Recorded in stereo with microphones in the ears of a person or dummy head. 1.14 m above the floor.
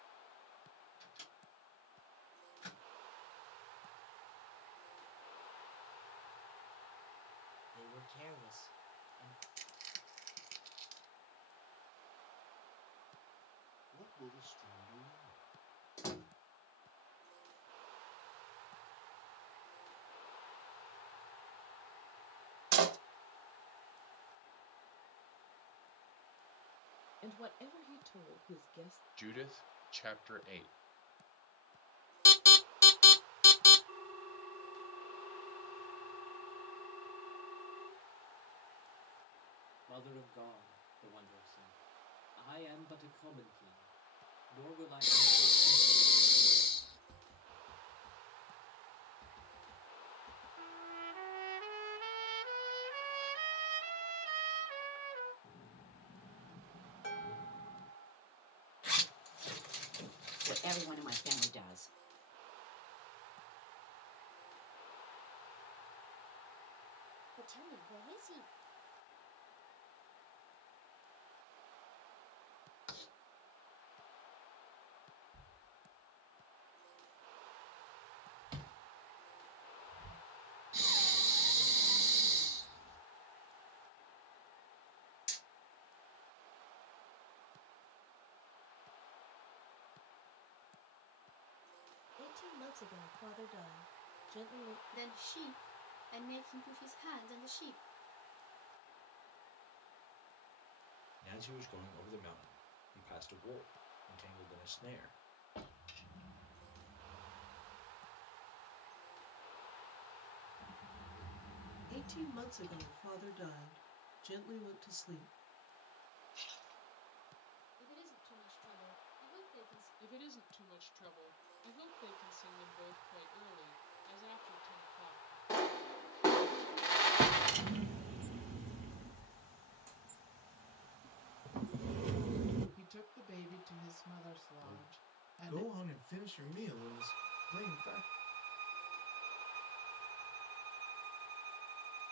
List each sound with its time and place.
1.0 s a microwave: 30° left (ahead or behind), 1.1 m
7.7 s a man speaking: 5° left (ahead or behind), 0.7 m
9.4 s a crack: 45° right (ahead or behind), 0.6 m
13.9 s a man speaking: 15° left (ahead or behind), 1.3 m
16.0 s a door slam: 20° left (ahead or behind), 0.7 m
22.7 s a door slam: 55° right (ahead or behind), 0.7 m
27.2 s a woman speaking: 10° left (ahead or behind), 0.6 m
29.2 s a man speaking: 5° left (ahead or behind), 0.6 m
32.2 s an alarm: 15° left (ahead or behind), 0.8 m
33.9 s a ringtone: centre (ahead or behind), 1.3 m
39.9 s a man speaking: 40° left (ahead or behind), 1.2 m
45.0 s breathing: 30° left (ahead or behind), 0.7 m
47.1 s tapping: centre (ahead or behind), 1.4 m
50.6 s a trumpet: 45° right (ahead or behind), 0.5 m
55.4 s breathing: 40° left (ahead or behind), 0.8 m
57.0 s dishes clattering: 65° left (ahead or behind), 1.4 m
58.8 s a zipper: 55° left (ahead or behind), 1.7 m
60.5 s a woman speaking: 20° left (ahead or behind), 1.0 m
67.4 s a woman speaking: 20° right (ahead or behind), 0.6 m
72.9 s writing: 65° left (ahead or behind), 1.2 m
75.3 s a thud: 20° right (ahead or behind), 0.7 m
80.7 s breathing: 15° right (ahead or behind), 0.9 m
85.3 s hammering: 55° left (ahead or behind), 1.5 m
92.2 s a woman speaking: centre (ahead or behind), 1.6 m
94.9 s a woman speaking: 50° left (ahead or behind), 1.3 m
101.2 s a man speaking: 45° left (ahead or behind), 0.9 m
105.5 s a drawer: 45° left (ahead or behind), 1.2 m
111.9 s a woman speaking: 60° left (ahead or behind), 1.3 m
116.3 s a splash: 5° left (ahead or behind), 1.6 m
117.8 s a woman speaking: 30° left (ahead or behind), 1.4 m
120.0 s a woman speaking: 30° left (ahead or behind), 0.8 m
125.5 s a pop: 20° left (ahead or behind), 0.8 m
127.2 s a drawer: 40° right (ahead or behind), 0.5 m
132.8 s a woman speaking: 5° left (ahead or behind), 1.7 m
134.6 s a man speaking: 55° left (ahead or behind), 1.2 m
137.0 s a violin: 35° right (ahead or behind), 0.6 m